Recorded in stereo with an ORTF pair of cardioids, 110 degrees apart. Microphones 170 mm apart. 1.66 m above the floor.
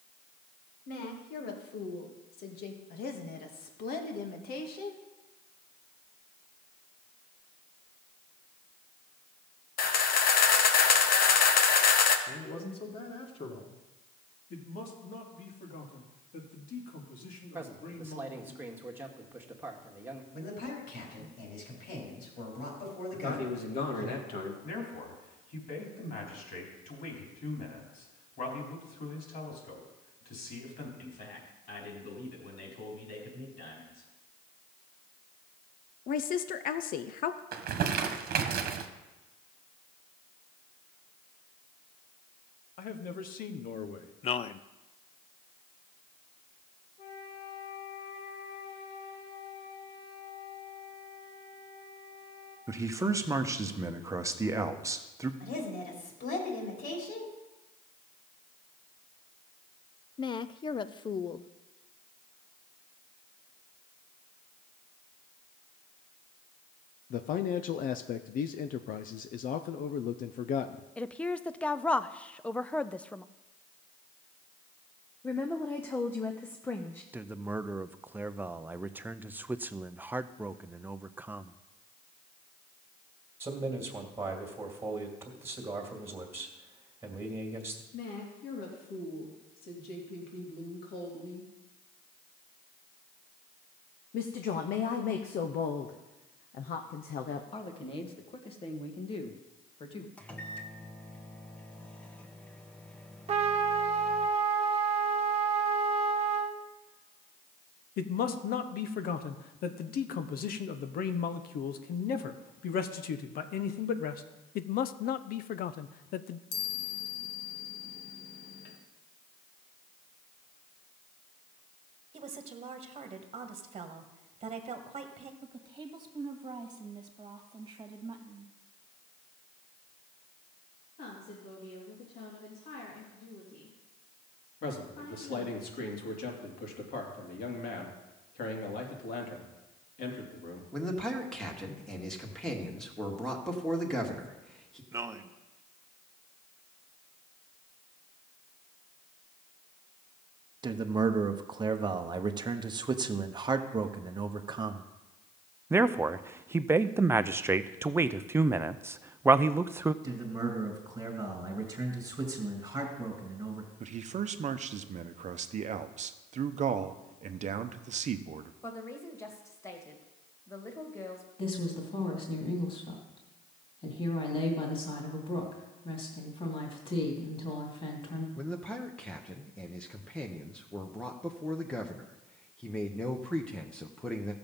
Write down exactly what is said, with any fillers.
"Mac, you're a fool," said Jake, "but isn't it a splendid imitation?" And it wasn't so bad after all. It must not be forgotten that the decomposition Presently, of the brain... the sliding screens were gently pushed apart, and the young... When the pirate captain and his companions were brought before the governor... He was a goner that time. Therefore, he begged the magistrate to wait a few minutes while he looked through his telescope to see if the... In fact, I didn't believe it when they told me they could make diamonds. Why, Sister Elsie, how... I have never seen Norway. Nine. But he first marched his men across the Alps through... But isn't it a splendid imitation? Mac, you're a fool. The financial aspect of these enterprises is often overlooked and forgotten. It appears that Gavroche overheard this remark. Remember what I told you at the spring? After the murder of Clerval, I returned to Switzerland heartbroken and overcome. Some minutes went by before Folliot took the cigar from his lips and leaning against... Mac, you're a fool, said J. Pinkly Bloom coldly. Mister John, may I make so bold? And Hopkins held out Arlequinade's the quickest thing we can do, for two. It must not be forgotten that the decomposition of the brain molecules can never be restituted by anything but rest. It must not be forgotten that the... He was such a large-hearted, honest fellow that I felt quite pained. With a tablespoon of rice in this broth and shredded mutton. Come, said Vaudeville with a tone of entire incredulity. Presently, the sliding screens were gently pushed apart, and the young man, carrying a lighted lantern, entered the room. When the pirate captain and his companions were brought before the governor, he... Nine. After the murder of Clerval, I returned to Switzerland heartbroken and overcome. Therefore, he begged the magistrate to wait a few minutes while he looked through... After the murder of Clerval, I returned to Switzerland heartbroken and overcome. But he first marched his men across the Alps, through Gaul, and down to the seaboard. For the reason just stated, the little girls... This was the forest near Ingolstadt, and here I lay by the side of a brook, resting from my fatigue until I found turning. When the pirate captain and his companions were brought before the governor, he made no pretense of putting them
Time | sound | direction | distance
0.9 | a woman speaking | 70° left | 2 m
2.9 | a woman speaking | 65° left | 2.0 m
9.8 | a camera shutter | 60° left | 1.3 m
12.3 | a man speaking | 35° left | 2 m
14.5 | a man speaking | 55° left | 2.5 m
17.5 | a man speaking | 15° right | 1.9 m
20.3 | a man speaking | 70° left | 4.5 m
23.1 | a man speaking | 60° left | 2.5 m
24.6 | a man speaking | 65° left | 4 m
31.0 | a man speaking | 70° left | 4.5 m
36.1 | a woman speaking | 55° left | 0.6 m
37.5 | crumpling | 60° right | 1.3 m
42.8 | a man speaking | 55° left | 1.2 m
44.2 | a man speaking | 35° left | 0.6 m
47.0 | a flute | 45° left | 2.5 m
52.7 | a man speaking | 20° right | 1.1 m
55.4 | a woman speaking | 60° left | 3.5 m
60.2 | a woman speaking | 30° left | 0.6 m
67.1 | a man speaking | 55° left | 0.6 m
71.0 | a woman speaking | 5° left | 0.5 m
75.2 | a woman speaking | 10° left | 0.9 m
77.1 | a man speaking | 10° right | 0.5 m
83.4 | a man speaking | 15° right | 2.5 m
87.9 | a woman speaking | 65° left | 2.5 m
94.1 | a woman speaking | 60° left | 1.0 m
97.5 | a man speaking | 30° left | 1.8 m
100.2 | a microwave | 10° left | 1.3 m
103.3 | a trumpet | 40° right | 1.2 m
108.0 | a man speaking | 60° left | 1.1 m
114.5 | a man speaking | 60° left | 0.7 m
116.5 | a chime | 65° left | 2 m
122.1 | a woman speaking | 40° right | 1.5 m
125.4 | a woman speaking | 25° right | 2.0 m
131.0 | a woman speaking | 65° left | 3 m
134.6 | a man speaking | 60° left | 3 m
140.7 | a man speaking | 5° left | 2.0 m
144.9 | a man speaking | 20° right | 0.9 m
150.6 | a man speaking | 25° right | 0.9 m
155.7 | a man speaking | 15° right | 0.5 m
160.0 | a man speaking | 20° right | 2.5 m
163.8 | a man speaking | 45° right | 0.8 m
168.6 | a woman speaking | 15° left | 2 m
171.4 | a woman speaking | 30° left | 2.5 m
178.3 | a man speaking | 5° left | 0.9 m